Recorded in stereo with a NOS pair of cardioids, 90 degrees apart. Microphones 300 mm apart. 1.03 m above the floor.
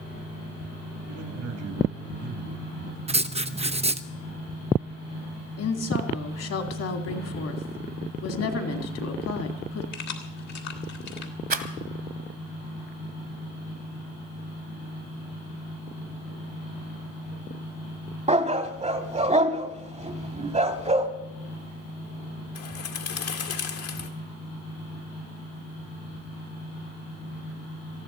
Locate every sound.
1.1 s a man speaking: 70° right, 3 m
3.1 s writing: 20° right, 0.7 m
5.6 s a woman speaking: 55° left, 2.5 m
9.9 s keys jangling: 65° left, 2.0 m
11.5 s a rattle: 30° right, 1.5 m
18.3 s a dog barking: 25° right, 1.5 m
22.6 s a bird: 60° left, 1.8 m